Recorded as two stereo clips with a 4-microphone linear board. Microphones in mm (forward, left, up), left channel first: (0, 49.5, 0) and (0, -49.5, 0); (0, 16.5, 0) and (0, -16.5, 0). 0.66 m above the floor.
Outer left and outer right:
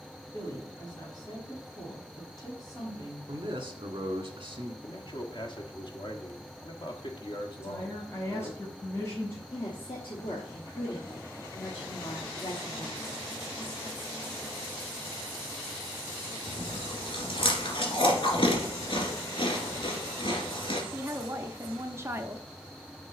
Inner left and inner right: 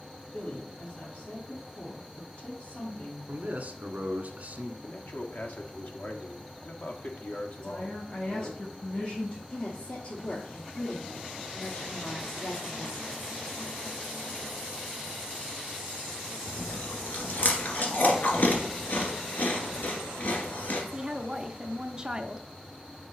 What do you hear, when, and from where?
0.3 s a woman speaking: 40° left (ahead or behind), 4.5 m
3.3 s a man speaking: 55° right (ahead or behind), 1.2 m
4.8 s a man speaking: 55° left (ahead or behind), 1.2 m
7.6 s a woman speaking: 25° left (ahead or behind), 4 m
9.5 s a woman speaking: 55° left (ahead or behind), 1.4 m
16.5 s chewing: 60° left (ahead or behind), 2 m
20.9 s a woman speaking: 25° right (ahead or behind), 0.6 m